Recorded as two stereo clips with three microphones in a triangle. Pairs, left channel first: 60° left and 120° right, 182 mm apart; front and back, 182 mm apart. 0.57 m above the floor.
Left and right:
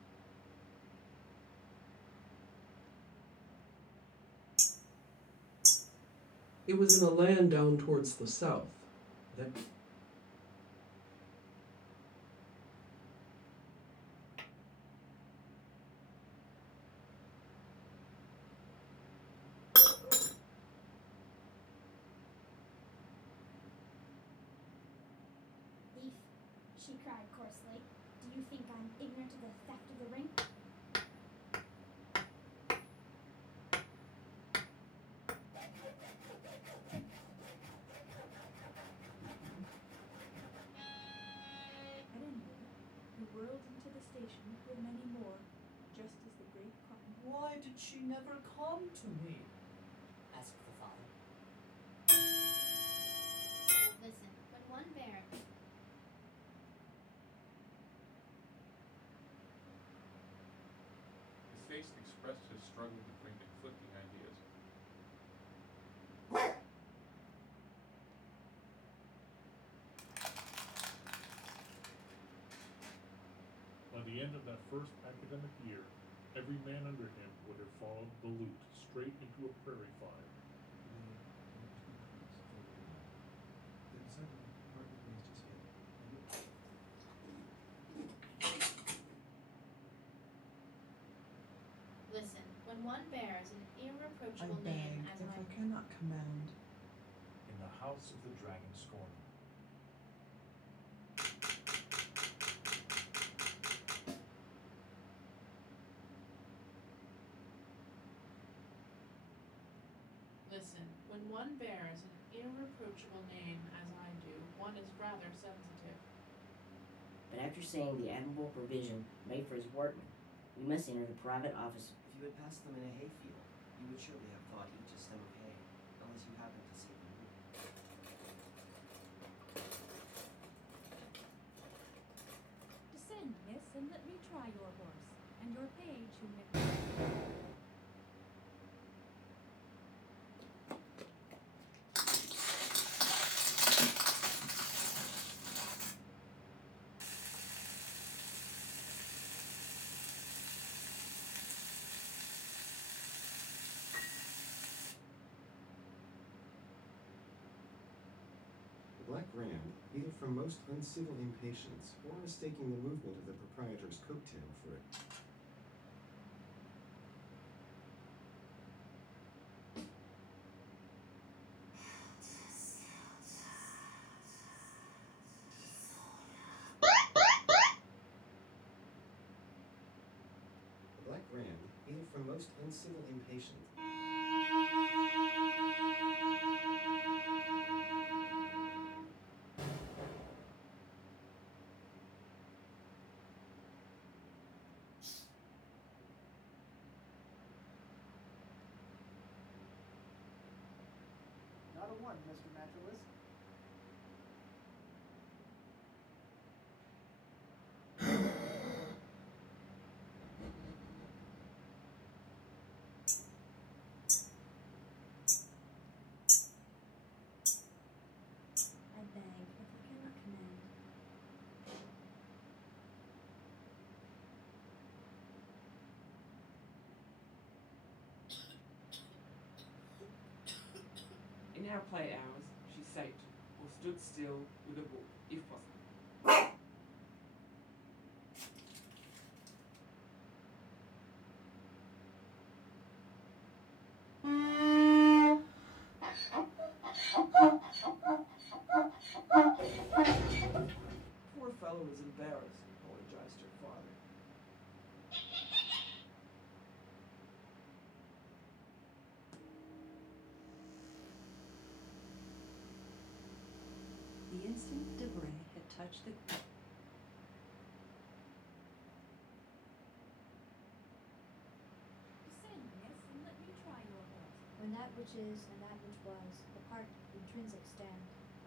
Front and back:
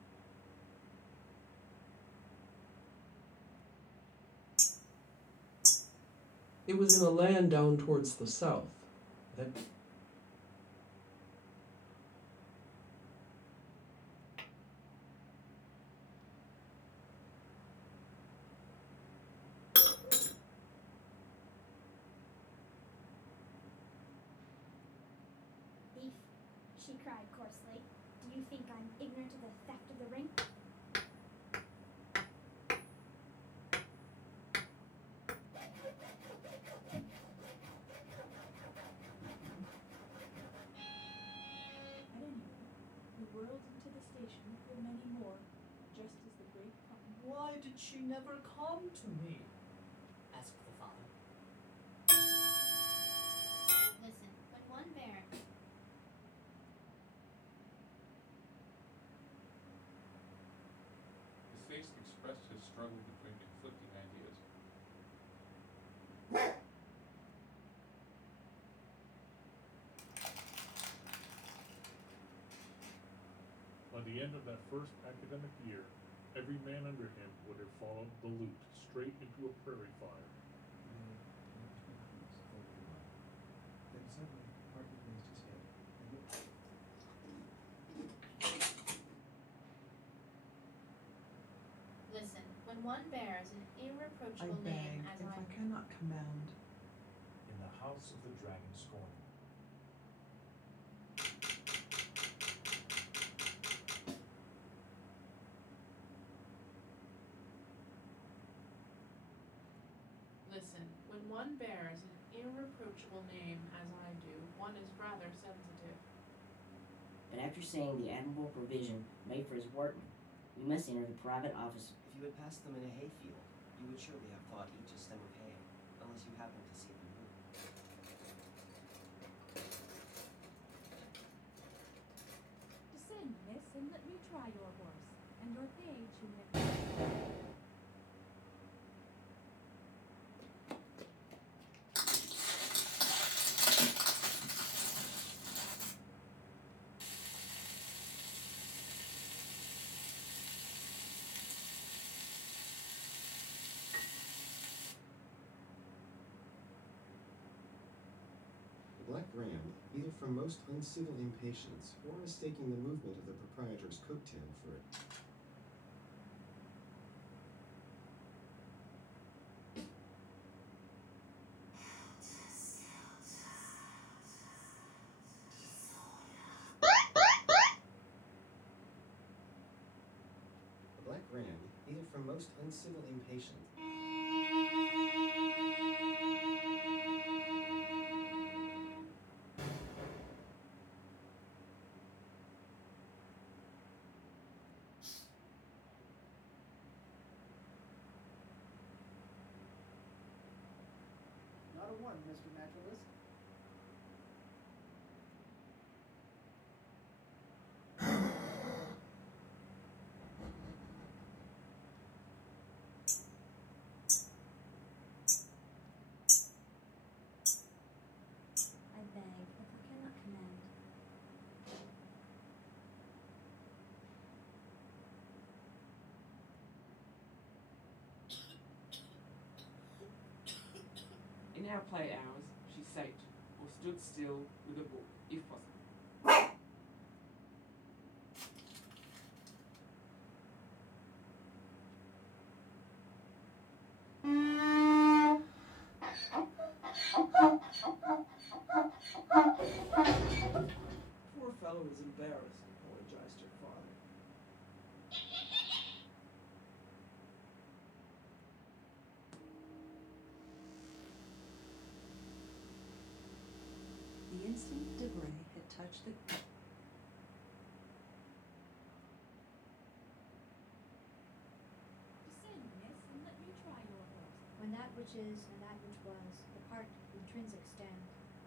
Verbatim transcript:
It was in a land down towards the south that Thief, she cried coarsely. Do you think I'm ignorant of the theft of the ring? Into the station with many more, just as the great cotton. Why did she never come to me? Asked the father. Listen, when one baron. His face expressed his struggle between conflicting ideas. By the end of that first academic year, every man under him would have followed the lute straight into a prairie fire. Then suddenly, Harvey raised his head and looked. Listen, when one bears an irreproachable I name beg, as if I cannot command. In the house of the dragon scorn. Listen, when one bears an irreproachable name as I do, one is rather sensitive. But after saying the admirable provision made for his workmen, we must enter the private office. If you had passed them in a hayfield, you would surely have thought each a stem of hay, unless you happened to see them move. Descend, miss, and let me try your horse, and your page whom it Black Ram, either from most uncivil impatience or mistaking the movement of the proprietor's coattail for it. Black Ram, either from most uncivil impatience. One, Mister Naturalist. I beg, if I cannot command. In our play hours, she sate, or stood still with a book, if possible. Poor fellow was embarrassed and apologized to her father. The instant Debray had touched the Descend, miss, and let me try your horse. When that which is and that which was, the part intrinsic stand.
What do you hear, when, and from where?
4.6 s hammering: 115° right, 0.5 m
6.7 s a woman speaking: 85° right, 1.3 m
9.6 s a snare drum: 40° right, 1.5 m
14.4 s tapping: 95° right, 1.5 m
19.8 s breaking glass: 15° right, 0.6 m
25.9 s a woman speaking: 105° right, 0.9 m
30.4 s hammering: straight ahead, 0.7 m
35.5 s scissors: 135° right, 1.8 m
40.7 s a violin: 40° right, 1.2 m
42.1 s a woman speaking: 30° right, 0.8 m
47.0 s a man speaking: 95° right, 1.4 m
52.1 s a bell: 55° left, 0.9 m
54.0 s a woman speaking: 40° left, 0.9 m
55.3 s a snare drum: 10° left, 1.0 m
61.5 s a man speaking: 20° left, 1.2 m
66.3 s a dog barking: 150° left, 0.6 m
70.0 s crushing: 25° right, 0.5 m
73.9 s a man speaking: 135° right, 1.1 m
80.8 s a man speaking: 80° right, 1.1 m
86.3 s chewing: 70° right, 1.3 m
88.2 s tearing paper: 130° right, 1.9 m
92.1 s a woman speaking: 75° right, 1.7 m
94.4 s a woman speaking: 75° right, 0.9 m
97.5 s a man speaking: 40° right, 1.5 m
101.2 s a camera shutter: 45° right, 0.5 m
104.1 s a snare drum: 95° right, 1.8 m
110.5 s a woman speaking: 100° right, 1.5 m
117.3 s a man speaking: 40° left, 1.0 m
122.0 s a man speaking: 95° right, 1.6 m
127.5 s a drawer: 20° right, 0.6 m
132.9 s a woman speaking: 25° right, 0.6 m
136.5 s an explosion: 125° right, 1.5 m
140.4 s running footsteps: 130° right, 0.5 m; by 142.3 s straight ahead, 1.0 m
141.9 s crushing: 20° right, 1.0 m
147.0 s frying: 50° right, 0.5 m
153.9 s a piano: 155° right, 0.7 m
159.0 s a man speaking: 175° left, 1.2 m
164.9 s a camera shutter: 60° right, 1.6 m
169.8 s a snare drum: straight ahead, 0.9 m
171.7 s whispering: 90° right, 1.8 m
176.8 s an alarm: 60° right, 0.9 m
181.0 s a man speaking: 125° right, 1.6 m
183.8 s a violin: 145° right, 0.6 m
189.6 s an explosion: 15° left, 1.4 m
195.0 s a hiss: 100° right, 0.8 m
201.7 s a man speaking: 170° left, 1.0 m
208.0 s breathing: 70° left, 0.6 m
213.1 s hammering: 30° left, 1.1 m
218.9 s a woman speaking: 50° left, 1.1 m
221.6 s a pop: 150° right, 1.4 m
228.3 s a cough: 15° left, 1.2 m
231.5 s a woman speaking: 45° left, 1.0 m
236.2 s a dog barking: 80° right, 1.2 m
238.3 s crumpling: 90° right, 1.8 m
244.2 s a shout: 95° right, 0.7 m
249.6 s a sliding door: 135° right, 1.6 m
251.2 s a woman speaking: 15° right, 1.4 m
255.1 s laughter: 130° left, 1.0 m
259.3 s a microwave: 90° left, 0.6 m
264.3 s a woman speaking: 130° left, 0.6 m
266.3 s a clap: 10° left, 1.2 m
272.2 s a woman speaking: 10° right, 1.5 m
274.6 s a woman speaking: 50° left, 0.6 m